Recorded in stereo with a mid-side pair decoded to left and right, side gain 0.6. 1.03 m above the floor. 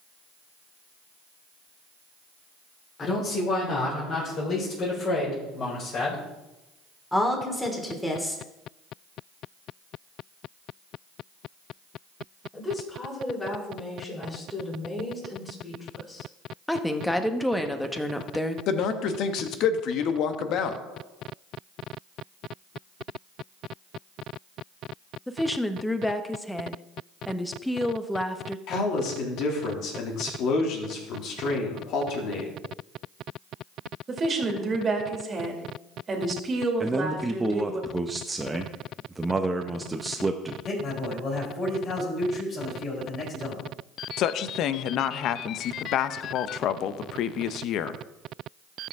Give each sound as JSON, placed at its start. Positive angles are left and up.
{"t": 3.0, "sound": "a man speaking", "azimuth_deg": 35, "distance_m": 4.0}
{"t": 7.1, "sound": "a woman speaking", "azimuth_deg": 5, "distance_m": 2.5}
{"t": 12.5, "sound": "a woman speaking", "azimuth_deg": 15, "distance_m": 5.0}
{"t": 16.7, "sound": "a woman speaking", "azimuth_deg": 5, "distance_m": 1.1}
{"t": 18.7, "sound": "a man speaking", "azimuth_deg": 60, "distance_m": 1.1}
{"t": 25.3, "sound": "a woman speaking", "azimuth_deg": 5, "distance_m": 1.0}
{"t": 28.7, "sound": "a man speaking", "azimuth_deg": 60, "distance_m": 2.5}
{"t": 34.1, "sound": "a woman speaking", "azimuth_deg": -35, "distance_m": 2.5}
{"t": 36.8, "sound": "a man speaking", "azimuth_deg": -15, "distance_m": 0.7}
{"t": 40.6, "sound": "a man speaking", "azimuth_deg": 40, "distance_m": 5.5}
{"t": 44.2, "sound": "a woman speaking", "azimuth_deg": 60, "distance_m": 0.7}